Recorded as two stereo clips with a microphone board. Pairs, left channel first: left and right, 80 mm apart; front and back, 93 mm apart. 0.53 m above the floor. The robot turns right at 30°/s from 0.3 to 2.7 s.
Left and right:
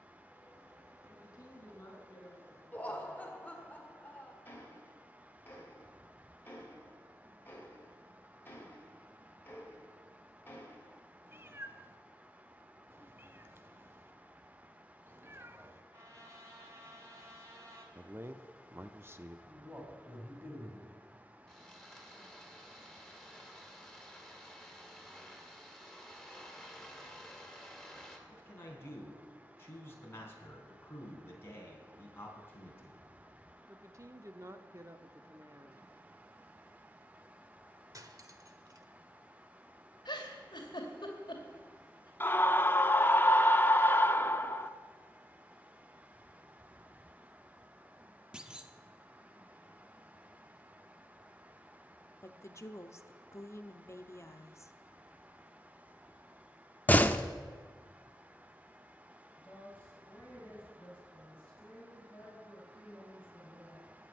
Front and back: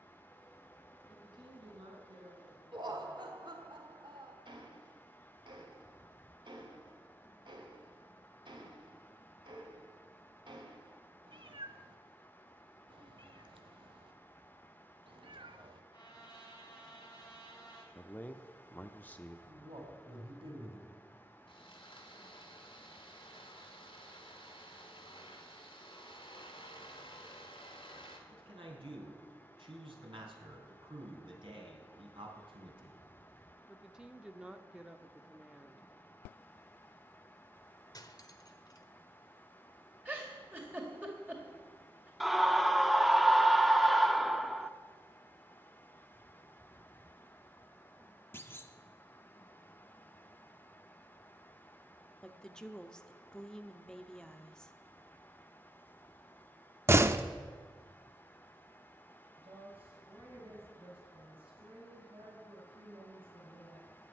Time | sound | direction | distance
1.1 | a woman speaking | 130° left | 5.5 m
2.7 | laughter | 160° left | 1.6 m
4.5 | ticking | 150° left | 2 m
11.3 | a cat meowing | 150° right | 0.9 m
15.9 | a trumpet | 40° right | 3 m
17.9 | a man speaking | 55° right | 0.8 m
19.5 | a man speaking | 160° right | 3 m
21.5 | sawing | straight ahead | 2.5 m
28.3 | a man speaking | 150° left | 3.5 m
33.7 | a woman speaking | 105° right | 0.8 m
37.9 | cutlery clinking | 45° right | 1.1 m
40.0 | a giggle | 110° left | 2.5 m
42.2 | a scream | 95° left | 0.7 m
48.3 | a clunk | 20° right | 0.8 m
52.2 | a woman speaking | 75° left | 0.8 m
56.9 | a door slam | 140° left | 0.6 m
59.4 | a woman speaking | 155° left | 8.5 m